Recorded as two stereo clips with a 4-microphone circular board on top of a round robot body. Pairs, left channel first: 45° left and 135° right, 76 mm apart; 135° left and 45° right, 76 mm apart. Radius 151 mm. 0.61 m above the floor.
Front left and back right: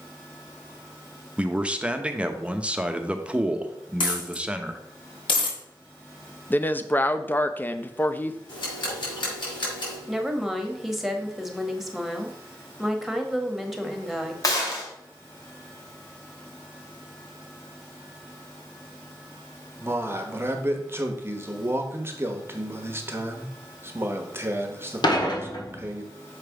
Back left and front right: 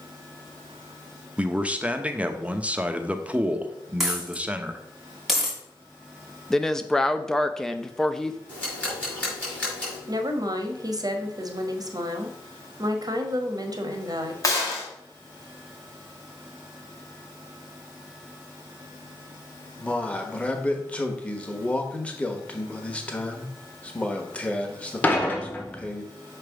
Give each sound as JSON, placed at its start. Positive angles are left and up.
{"t": 1.4, "sound": "a man speaking", "azimuth_deg": -85, "distance_m": 0.9}
{"t": 4.0, "sound": "a dropped coin", "azimuth_deg": 45, "distance_m": 2.5}
{"t": 6.5, "sound": "a woman speaking", "azimuth_deg": 60, "distance_m": 0.6}
{"t": 8.5, "sound": "ticking", "azimuth_deg": 60, "distance_m": 4.0}
{"t": 10.1, "sound": "a woman speaking", "azimuth_deg": -50, "distance_m": 1.4}
{"t": 14.4, "sound": "a gunshot", "azimuth_deg": 90, "distance_m": 2.0}
{"t": 19.8, "sound": "a man speaking", "azimuth_deg": -165, "distance_m": 1.3}
{"t": 25.0, "sound": "dishes clattering", "azimuth_deg": 65, "distance_m": 1.8}